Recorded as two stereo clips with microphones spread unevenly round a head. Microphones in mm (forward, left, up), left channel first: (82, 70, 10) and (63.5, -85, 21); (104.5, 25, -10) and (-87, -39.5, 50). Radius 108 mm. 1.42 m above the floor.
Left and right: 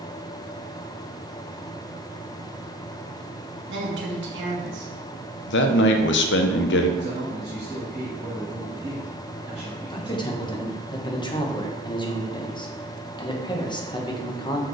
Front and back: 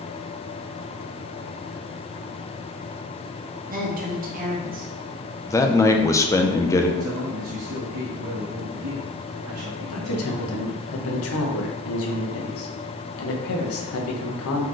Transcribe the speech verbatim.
That night was spent in getting Doctor Templeton had been a traveler in his younger days, and at Paris had become a convert.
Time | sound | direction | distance
3.7 | a woman speaking | 115° right | 1.7 m
5.5 | a man speaking | 95° left | 0.7 m
7.0 | a man speaking | 175° right | 1.6 m
9.9 | a man speaking | 20° left | 1.5 m